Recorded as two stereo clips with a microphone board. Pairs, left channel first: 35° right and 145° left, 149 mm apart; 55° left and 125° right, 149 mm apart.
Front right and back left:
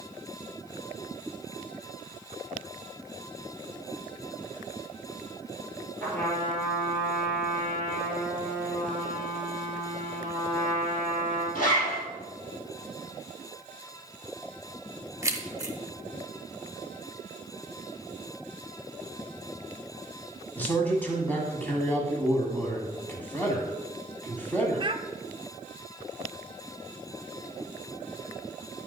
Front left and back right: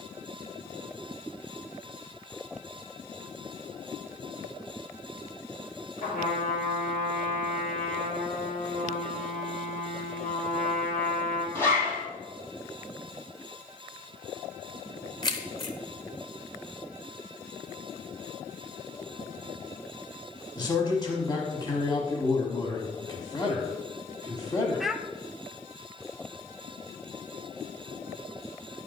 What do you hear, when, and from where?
6.0 s a trumpet: 40° left, 4 m
11.6 s a zipper: 20° right, 4.5 m
15.2 s keys jangling: 90° left, 1.2 m
20.6 s a man speaking: 35° left, 1.4 m
24.8 s a child speaking: 150° left, 0.7 m